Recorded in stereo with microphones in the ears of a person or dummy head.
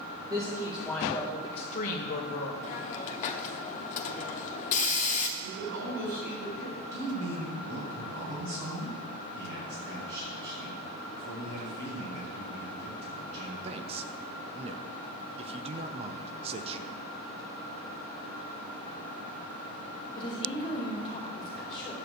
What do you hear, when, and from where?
0.3 s a woman speaking: 20° right (ahead or behind), 1.6 m; by 2.5 s 60° left (ahead or behind), 1.9 m
2.6 s a hiss: 40° left (ahead or behind), 1.1 m
5.4 s a man speaking: 65° right (ahead or behind), 5.5 m
6.9 s a man speaking: 80° right, 5 m
13.6 s a man speaking: 30° right (ahead or behind), 0.5 m
20.1 s a woman speaking: 25° left (ahead or behind), 2.5 m